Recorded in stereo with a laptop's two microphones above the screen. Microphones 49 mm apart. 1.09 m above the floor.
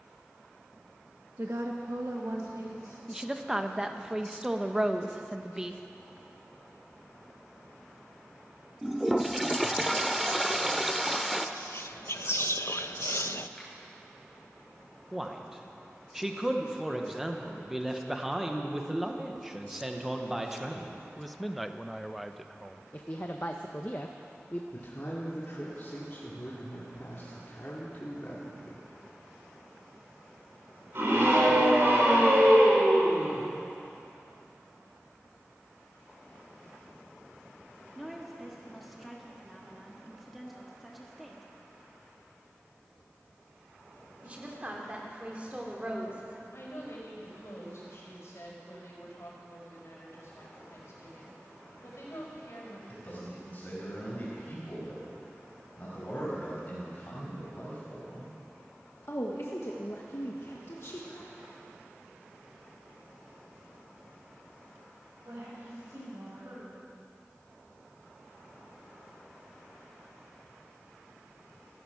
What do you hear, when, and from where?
1.4 s a woman speaking: 45° right (ahead or behind), 0.5 m; by 3.0 s 80° right, 2.5 m
3.1 s a woman speaking: 15° right (ahead or behind), 0.7 m
8.8 s a toilet flushing: 5° right (ahead or behind), 0.8 m
11.6 s whispering: 60° left (ahead or behind), 0.6 m
13.6 s a finger snap: 10° left (ahead or behind), 6.5 m
15.1 s a man speaking: 5° right (ahead or behind), 1.1 m
21.2 s a man speaking: centre (ahead or behind), 0.8 m
22.9 s a woman speaking: 35° left (ahead or behind), 0.6 m
24.7 s a man speaking: 40° left (ahead or behind), 2.5 m
30.9 s a scream: 50° right (ahead or behind), 4.5 m
38.0 s a woman speaking: 5° right (ahead or behind), 1.6 m
44.2 s a woman speaking: 25° right (ahead or behind), 3 m
46.5 s a woman speaking: 65° left (ahead or behind), 5 m
52.9 s a man speaking: 35° left (ahead or behind), 5 m
59.1 s a woman speaking: 60° left (ahead or behind), 1.2 m
65.2 s a woman speaking: 80° right, 5.5 m